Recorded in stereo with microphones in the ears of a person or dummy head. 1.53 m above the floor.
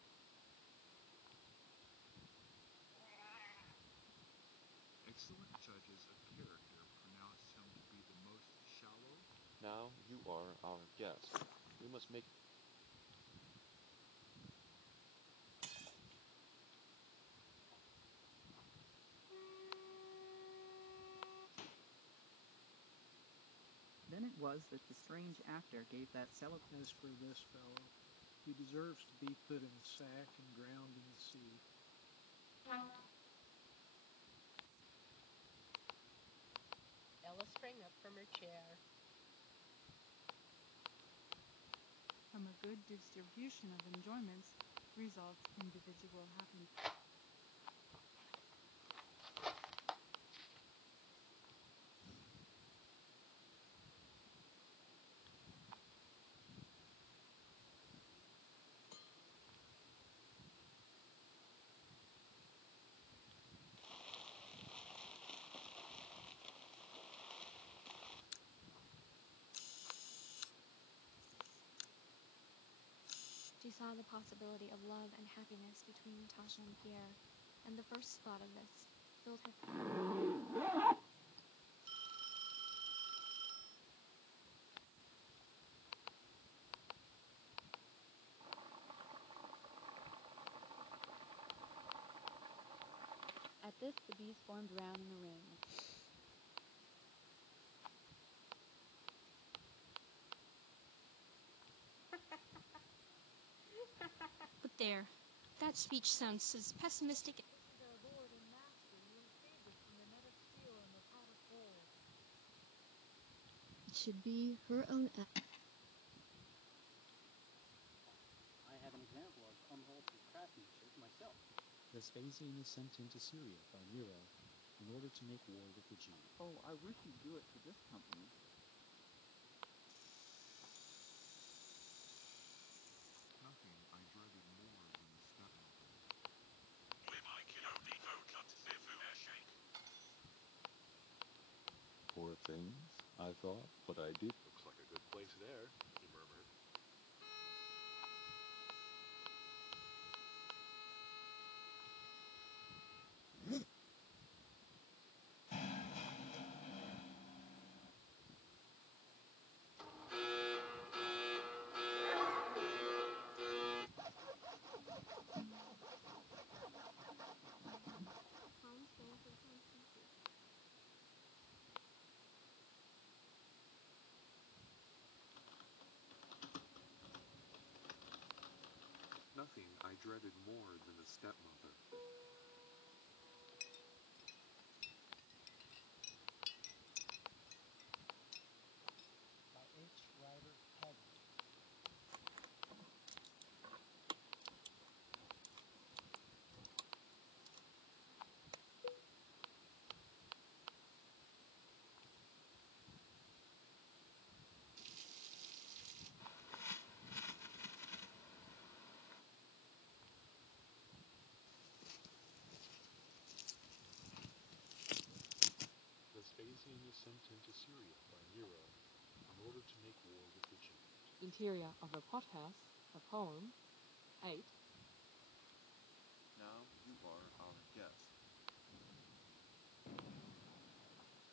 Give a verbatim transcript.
Excellent judges of character pronounced him to be the most shallow. Now you are our guest. We must make... Then it was that the strange actor gave that celebrated... As for this fellow, he deserves to be put in a sack and drowned in the sea. Ella sprang up from her chair. From a good distribution of enjoyments results individual happiness. She saw the possibility of love and happiness between Natasha and Pierre, and the first thought of this filled her. At this, the bees formed round in a ring. But there, that speech sounds as pessimistic. This is our Lord and Master. You have saved us from the net of steel and the pot of gold. It should be her own act. I have an example of unwholesome craftsmanship myself. Vespasian is sent into Syria by Nero in order to make war with the Jews. Oh, I wish you'd do it for this company. Nothing I dreaded more than a stepmother. Poor things, I thought, but I did. Looks like a good place there, he murmured. Nothing I dreaded more than a stepmother. By H. Rider Haggard. Vespasian is sent into Syria by Nero in order to make war with the Jews. Interior of a pothouse, a poem, eight. Now you are our guest.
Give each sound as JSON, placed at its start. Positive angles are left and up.
{"t": 3.0, "sound": "a cat meowing", "side_deg": 15}
{"t": 5.0, "sound": "a man speaking", "side_deg": 65}
{"t": 9.6, "sound": "a man speaking", "side_deg": -25}
{"t": 11.2, "sound": "a splash", "side_deg": 50}
{"t": 15.6, "sound": "dishes clattering", "side_deg": -30}
{"t": 19.3, "sound": "a flute", "side_deg": 65}
{"t": 21.6, "sound": "a microwave", "side_deg": 40}
{"t": 24.1, "sound": "a man speaking", "side_deg": -55}
{"t": 26.7, "sound": "a man speaking", "side_deg": 80}
{"t": 32.6, "sound": "a trumpet", "side_deg": 35}
{"t": 37.2, "sound": "a woman speaking", "side_deg": 5}
{"t": 42.3, "sound": "a woman speaking", "side_deg": 40}
{"t": 46.8, "sound": "tearing paper", "side_deg": 0}
{"t": 52.0, "sound": "an explosion", "side_deg": 35}
{"t": 58.9, "sound": "a bell", "side_deg": 65}
{"t": 63.8, "sound": "crumpling", "side_deg": 5}
{"t": 68.3, "sound": "a camera shutter", "side_deg": 75}
{"t": 73.6, "sound": "a woman speaking", "side_deg": 55}
{"t": 79.6, "sound": "a zipper", "side_deg": -10}
{"t": 81.8, "sound": "a phone ringing", "side_deg": -25}
{"t": 88.4, "sound": "boiling", "side_deg": -30}
{"t": 93.6, "sound": "a woman speaking", "side_deg": 0}
{"t": 95.7, "sound": "breathing", "side_deg": 85}
{"t": 102.1, "sound": "laughter", "side_deg": 15}
{"t": 104.6, "sound": "a woman speaking", "side_deg": -60}
{"t": 107.5, "sound": "a woman speaking", "side_deg": 55}
{"t": 113.9, "sound": "a woman speaking", "side_deg": -55}
{"t": 115.3, "sound": "hammering", "side_deg": 35}
{"t": 118.7, "sound": "a man speaking", "side_deg": 5}
{"t": 121.9, "sound": "a man speaking", "side_deg": 25}
{"t": 126.4, "sound": "a man speaking", "side_deg": 15}
{"t": 129.9, "sound": "keys jangling", "side_deg": 70}
{"t": 133.4, "sound": "a man speaking", "side_deg": 50}
{"t": 137.0, "sound": "whispering", "side_deg": 75}
{"t": 139.7, "sound": "cutlery clinking", "side_deg": -15}
{"t": 142.1, "sound": "a man speaking", "side_deg": 30}
{"t": 144.4, "sound": "a man speaking", "side_deg": -5}
{"t": 147.2, "sound": "a violin", "side_deg": 70}
{"t": 153.3, "sound": "a zipper", "side_deg": 20}
{"t": 155.5, "sound": "knocking", "side_deg": 40}
{"t": 159.8, "sound": "an alarm", "side_deg": -5}
{"t": 164.0, "sound": "scissors", "side_deg": -15}
{"t": 168.6, "sound": "a woman speaking", "side_deg": 20}
{"t": 175.4, "sound": "typing on a keyboard", "side_deg": 40}
{"t": 179.3, "sound": "a man speaking", "side_deg": 65}
{"t": 181.9, "sound": "a piano", "side_deg": -20}
{"t": 183.6, "sound": "a clink", "side_deg": 45}
{"t": 189.5, "sound": "a man speaking", "side_deg": 30}
{"t": 192.1, "sound": "crushing", "side_deg": -25}
{"t": 198.8, "sound": "a cowbell", "side_deg": 60}
{"t": 204.8, "sound": "a running tap", "side_deg": -35}
{"t": 206.2, "sound": "a bird", "side_deg": 15}
{"t": 211.5, "sound": "tearing paper", "side_deg": 55}
{"t": 216.1, "sound": "a man speaking", "side_deg": 5}
{"t": 221.2, "sound": "a woman speaking", "side_deg": -20}
{"t": 226.4, "sound": "a man speaking", "side_deg": 70}
{"t": 228.7, "sound": "a gunshot", "side_deg": 40}